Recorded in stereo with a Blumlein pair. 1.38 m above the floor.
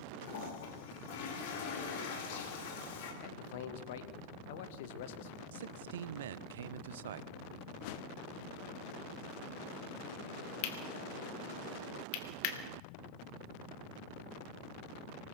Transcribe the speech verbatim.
That flame's frightening. I watched this restless. Sixteen men came into sight.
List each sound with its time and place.
0.2 s a toilet flushing: 50° left, 4.5 m
3.2 s a man speaking: 55° left, 2 m
5.5 s a man speaking: 60° right, 0.9 m
7.8 s a whoosh: 45° left, 0.9 m
10.6 s cutlery clinking: 45° left, 2.5 m